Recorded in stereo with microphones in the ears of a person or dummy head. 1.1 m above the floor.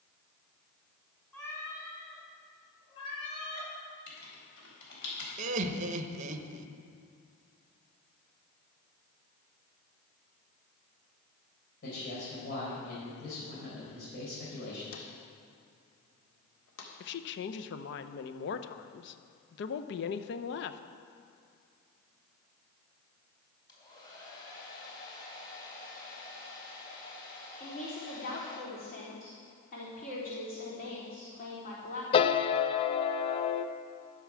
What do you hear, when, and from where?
1.3 s a cat meowing: 10° left (ahead or behind), 3 m; by 3.7 s 40° left (ahead or behind), 4.5 m
4.1 s writing: 70° left (ahead or behind), 4 m
5.4 s laughter: 40° right (ahead or behind), 0.8 m
11.8 s a man speaking: 55° left (ahead or behind), 4.5 m
14.9 s a drawer: 80° left, 1.7 m
17.0 s a woman speaking: 65° left (ahead or behind), 0.7 m
23.7 s a hair dryer: 25° left (ahead or behind), 3.5 m
27.6 s a woman speaking: 50° left (ahead or behind), 3.5 m
32.1 s a piano: 30° left (ahead or behind), 0.5 m